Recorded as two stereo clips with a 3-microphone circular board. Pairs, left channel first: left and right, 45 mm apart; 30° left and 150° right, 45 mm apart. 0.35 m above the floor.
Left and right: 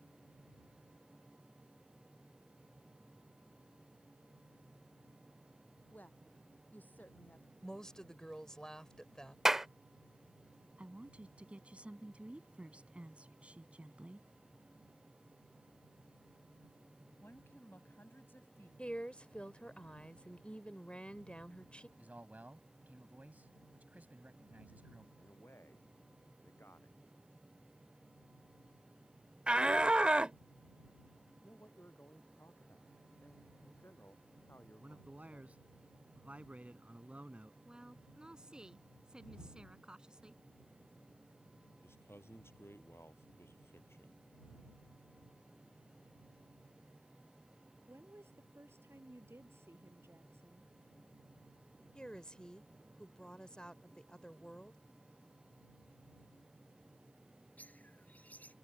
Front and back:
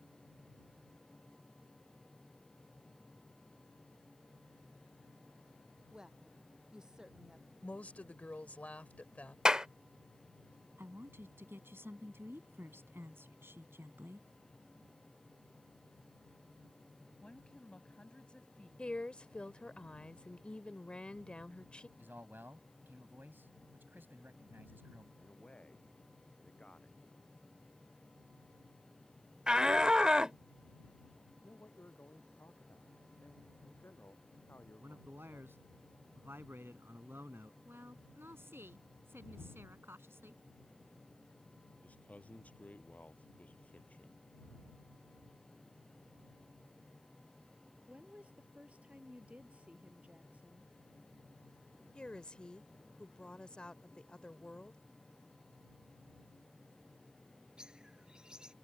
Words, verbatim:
Well, you certainly have. Most of the girls laughed at that. I wanted to get you something to eat first, answered she gently. One can look hundreds of feet. Tears filled her eyes and even ran down her cheek. Is all well? Came a voice, which Crispin recognized as Colonel. In a way, they got it. Ah! You know what you were going to talk about, and in general, how you're. One of the wires vibrated on a low note. Well, I'll see, said Miss Sarah cautiously. His cousin's great wealth is a fiction. When was the first time you did see him, Jackson? Here is he, who brought us out of the other world.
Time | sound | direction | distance
5.9 | a woman speaking | 135° left | ?
7.6 | a woman speaking | 25° left | ?
9.4 | a clap | 150° right | ?
10.8 | a woman speaking | 150° right | ?
17.2 | a woman speaking | 90° left | ?
18.8 | a woman speaking | 65° left | ?
22.0 | a man speaking | 130° right | ?
25.2 | a man speaking | 90° left | ?
29.5 | a shout | 110° right | ?
31.4 | a man speaking | 65° left | ?
34.8 | a man speaking | 145° right | ?
37.6 | a woman speaking | 160° right | ?
41.8 | a man speaking | 85° left | ?
47.9 | a woman speaking | 95° right | ?
52.0 | a woman speaking | 55° left | ?
57.6 | a bird | 140° left | ?